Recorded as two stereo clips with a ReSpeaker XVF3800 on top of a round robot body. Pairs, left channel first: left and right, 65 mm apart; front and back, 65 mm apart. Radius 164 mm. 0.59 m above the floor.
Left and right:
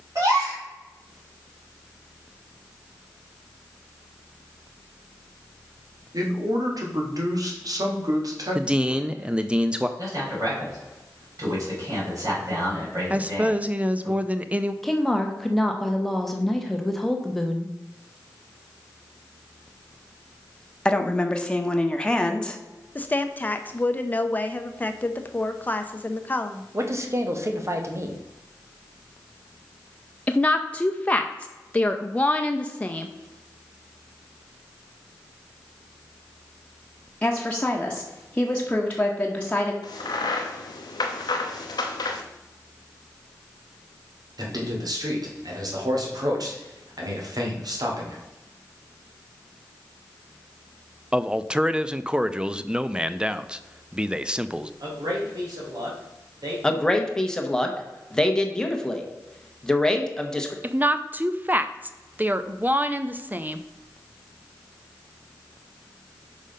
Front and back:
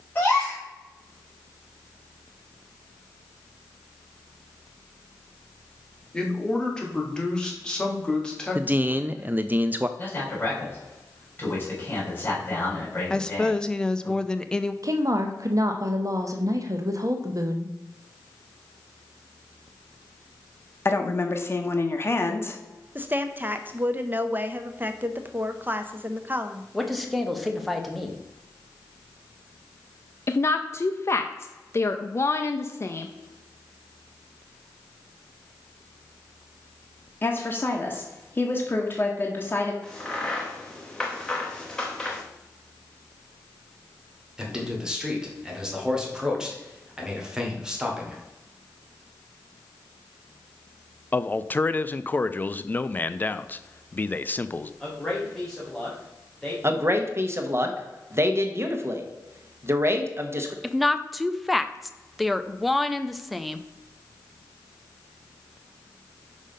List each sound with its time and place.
0.1 s a gasp: 60° right, 4 m
6.1 s a man speaking: 80° right, 2 m
8.6 s a man speaking: 150° right, 0.6 m
10.0 s a man speaking: 60° right, 4 m
13.1 s a woman speaking: 60° right, 0.7 m
14.8 s a woman speaking: 175° left, 1.1 m
20.9 s a woman speaking: 20° left, 1.2 m
22.9 s a woman speaking: 140° left, 0.9 m
26.7 s a man speaking: 90° right, 1.5 m
30.3 s a woman speaking: 25° left, 0.7 m
37.2 s a woman speaking: 30° left, 1.3 m
39.8 s a crack: 80° left, 0.6 m
44.4 s a man speaking: 100° right, 2 m
51.1 s a man speaking: 25° right, 0.6 m
54.8 s a man speaking: 85° right, 3.5 m
56.6 s a man speaking: 165° left, 1.2 m
60.6 s a woman speaking: 95° right, 0.7 m